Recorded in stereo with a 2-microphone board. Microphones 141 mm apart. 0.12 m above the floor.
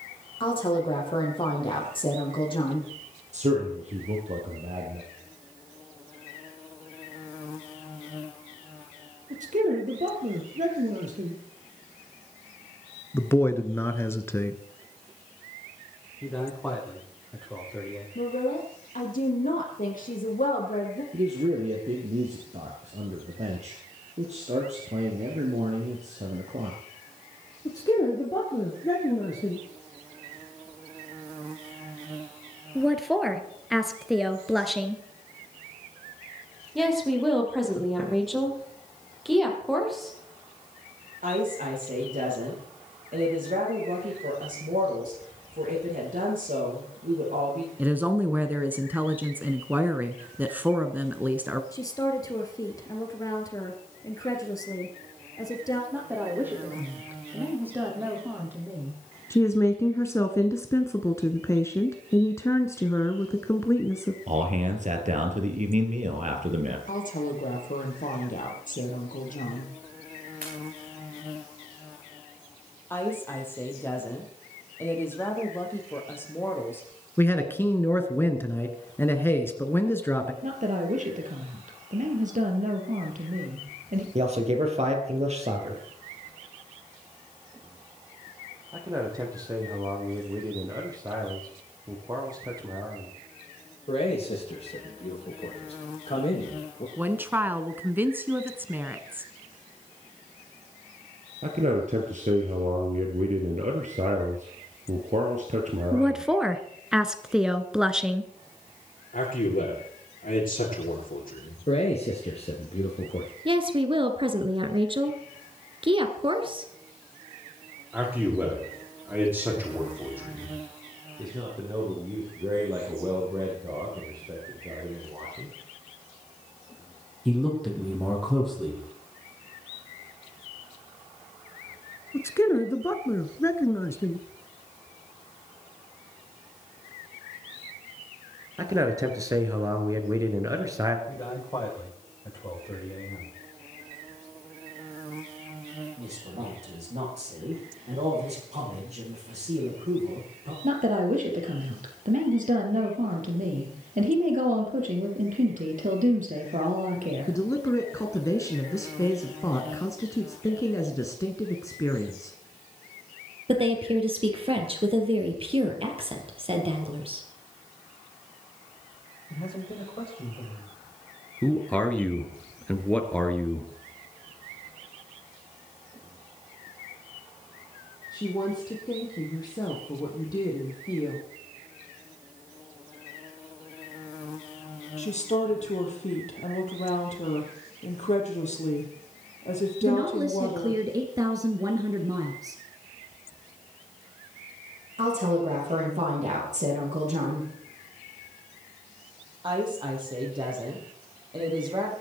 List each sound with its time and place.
0.4 s a woman speaking: 35° left (ahead or behind), 6 m
3.3 s a man speaking: 55° right (ahead or behind), 3.5 m
9.3 s a man speaking: 65° right (ahead or behind), 4 m
13.1 s a man speaking: 15° left (ahead or behind), 1.4 m
16.2 s a man speaking: 5° left (ahead or behind), 6 m
18.1 s a woman speaking: 75° left (ahead or behind), 5.5 m
21.1 s a man speaking: 55° right (ahead or behind), 3 m
27.6 s a man speaking: 25° left (ahead or behind), 3.5 m
32.8 s a woman speaking: centre (ahead or behind), 2 m
36.8 s a woman speaking: centre (ahead or behind), 4.5 m
41.2 s a woman speaking: 80° right, 9 m
47.8 s a woman speaking: 10° right (ahead or behind), 1.2 m
51.7 s a woman speaking: 25° left (ahead or behind), 3 m
55.9 s a woman speaking: 15° right (ahead or behind), 5.5 m
59.3 s a woman speaking: 20° left (ahead or behind), 1.3 m
64.3 s a man speaking: 60° right (ahead or behind), 3 m
66.9 s a woman speaking: 70° left (ahead or behind), 4 m
70.4 s a pop: 80° right, 6 m
72.9 s a woman speaking: 15° left (ahead or behind), 4.5 m
77.2 s a man speaking: 15° left (ahead or behind), 2.0 m
80.4 s a woman speaking: 60° right (ahead or behind), 3.5 m
84.2 s a man speaking: 50° right (ahead or behind), 4 m
88.7 s a man speaking: 25° right (ahead or behind), 3.5 m
93.9 s a man speaking: 45° left (ahead or behind), 7 m
97.0 s a woman speaking: 15° right (ahead or behind), 1.1 m
101.4 s a man speaking: 60° right (ahead or behind), 2 m
105.9 s a woman speaking: 5° right (ahead or behind), 1.3 m
109.1 s a man speaking: 80° left, 7.5 m
111.7 s a man speaking: 50° left (ahead or behind), 2.5 m
113.5 s a woman speaking: 35° right (ahead or behind), 1.7 m
117.9 s a man speaking: 15° right (ahead or behind), 6.5 m
121.2 s a man speaking: 30° right (ahead or behind), 5 m
127.2 s a man speaking: centre (ahead or behind), 5 m
132.1 s a man speaking: 20° left (ahead or behind), 1.3 m
138.6 s a man speaking: 25° right (ahead or behind), 2.5 m
141.1 s a man speaking: 25° left (ahead or behind), 8.5 m
146.0 s a man speaking: 55° right (ahead or behind), 8 m
150.6 s a woman speaking: 65° right (ahead or behind), 4.5 m
157.3 s a man speaking: 25° left (ahead or behind), 1.6 m
163.5 s a woman speaking: 40° right (ahead or behind), 3.5 m
169.3 s a man speaking: 40° left (ahead or behind), 7.5 m
171.4 s a man speaking: 10° left (ahead or behind), 2 m
178.1 s a woman speaking: 25° left (ahead or behind), 3.5 m
185.0 s a woman speaking: 55° left (ahead or behind), 4 m
189.8 s a woman speaking: 25° right (ahead or behind), 2 m
195.0 s a woman speaking: 55° right (ahead or behind), 9.5 m
199.4 s a woman speaking: 35° right (ahead or behind), 6 m